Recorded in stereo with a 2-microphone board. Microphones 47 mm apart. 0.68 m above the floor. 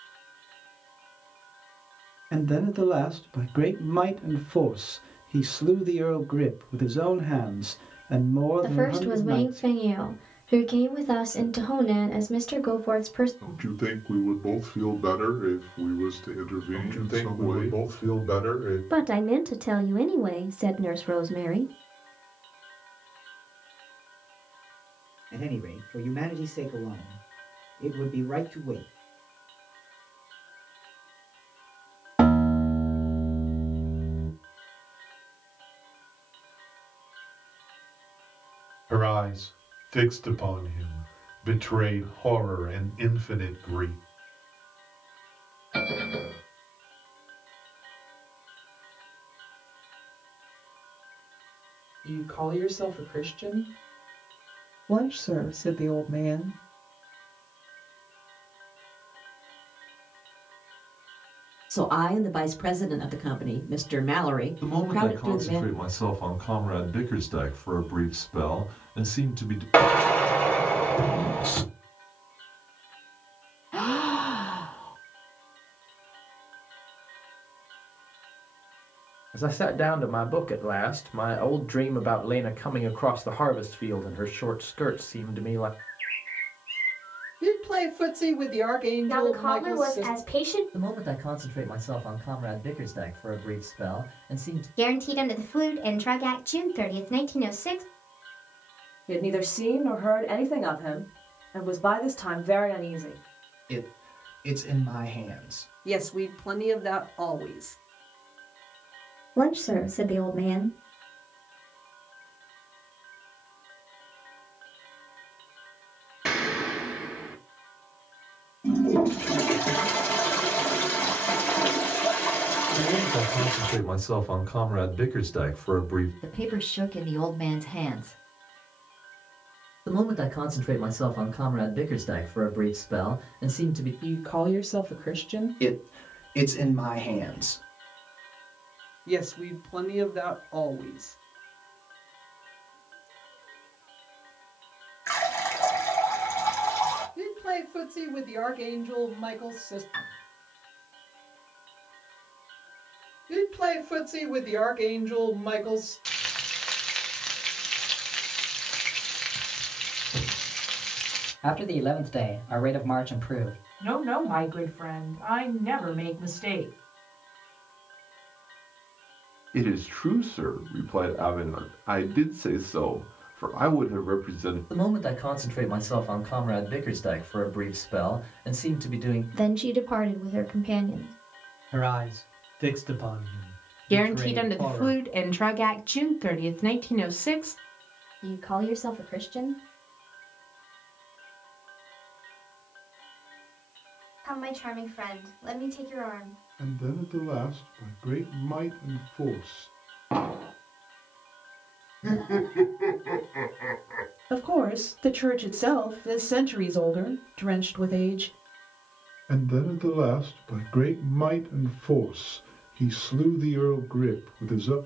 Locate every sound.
2.3 s a man speaking: 15° right (ahead or behind), 0.5 m
8.6 s a woman speaking: 10° left (ahead or behind), 1.0 m
13.4 s a man speaking: 5° left (ahead or behind), 0.6 m
16.7 s a man speaking: 45° left (ahead or behind), 1.2 m
18.9 s a woman speaking: 25° right (ahead or behind), 0.5 m
25.3 s a man speaking: 15° right (ahead or behind), 1.1 m
32.2 s a guitar: 20° right (ahead or behind), 1.7 m
38.9 s a man speaking: 10° right (ahead or behind), 1.5 m
45.7 s a bell: centre (ahead or behind), 1.2 m
52.0 s a woman speaking: 25° right (ahead or behind), 1.7 m
54.9 s a woman speaking: 10° left (ahead or behind), 0.6 m
61.7 s a woman speaking: 10° left (ahead or behind), 1.1 m
64.6 s a man speaking: 30° left (ahead or behind), 1.5 m
69.7 s a drill: 30° left (ahead or behind), 1.1 m
73.7 s a gasp: 30° left (ahead or behind), 0.6 m
79.3 s a man speaking: 40° left (ahead or behind), 0.6 m
85.8 s a bird: 75° left (ahead or behind), 0.9 m
87.4 s a woman speaking: 15° right (ahead or behind), 1.5 m
89.1 s a woman speaking: 45° left (ahead or behind), 1.6 m
90.7 s a man speaking: 40° right (ahead or behind), 0.9 m
94.8 s a woman speaking: 50° left (ahead or behind), 0.8 m
99.1 s a woman speaking: 35° left (ahead or behind), 1.2 m
103.7 s a man speaking: 25° right (ahead or behind), 1.7 m
105.8 s a woman speaking: 10° left (ahead or behind), 0.6 m
109.4 s a woman speaking: 30° left (ahead or behind), 0.9 m
116.2 s an explosion: 15° right (ahead or behind), 1.5 m
118.6 s a toilet flushing: 45° left (ahead or behind), 1.2 m
122.8 s a man speaking: 20° left (ahead or behind), 1.0 m
126.2 s a woman speaking: 20° left (ahead or behind), 0.6 m
129.9 s a man speaking: 15° right (ahead or behind), 1.0 m
134.0 s a woman speaking: 5° left (ahead or behind), 1.2 m
135.6 s a man speaking: 40° left (ahead or behind), 1.2 m
139.1 s a woman speaking: 15° right (ahead or behind), 0.6 m
145.1 s a running tap: 65° left (ahead or behind), 0.7 m
147.2 s a woman speaking: 30° right (ahead or behind), 1.2 m
149.9 s a piano: 40° left (ahead or behind), 1.4 m
153.3 s a woman speaking: 15° right (ahead or behind), 1.5 m
156.1 s frying: 10° left (ahead or behind), 0.6 m
161.4 s a man speaking: 25° left (ahead or behind), 1.0 m
163.8 s a woman speaking: 25° right (ahead or behind), 1.7 m
169.5 s a man speaking: 35° right (ahead or behind), 0.7 m
174.7 s a man speaking: 30° left (ahead or behind), 1.4 m
179.3 s a woman speaking: 15° right (ahead or behind), 0.6 m
181.7 s a man speaking: 45° right (ahead or behind), 0.9 m
183.9 s a woman speaking: 35° left (ahead or behind), 0.6 m
188.2 s a woman speaking: centre (ahead or behind), 0.9 m
194.2 s a woman speaking: 20° right (ahead or behind), 1.6 m
196.6 s a man speaking: 15° right (ahead or behind), 0.9 m
200.1 s an explosion: 30° right (ahead or behind), 0.5 m
202.0 s laughter: 50° left (ahead or behind), 1.7 m
204.3 s a woman speaking: 35° right (ahead or behind), 0.8 m
209.3 s a man speaking: 20° right (ahead or behind), 1.1 m